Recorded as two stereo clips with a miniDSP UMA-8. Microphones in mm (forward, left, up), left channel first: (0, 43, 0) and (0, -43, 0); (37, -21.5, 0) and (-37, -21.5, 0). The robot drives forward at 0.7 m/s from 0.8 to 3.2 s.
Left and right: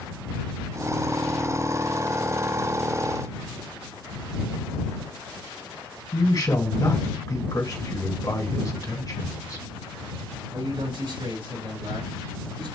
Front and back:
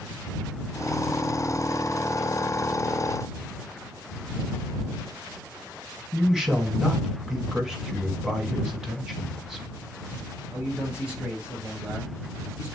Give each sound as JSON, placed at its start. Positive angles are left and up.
{"t": 6.1, "sound": "a man speaking", "azimuth_deg": 95, "distance_m": 2.0}
{"t": 10.5, "sound": "a man speaking", "azimuth_deg": -105, "distance_m": 5.5}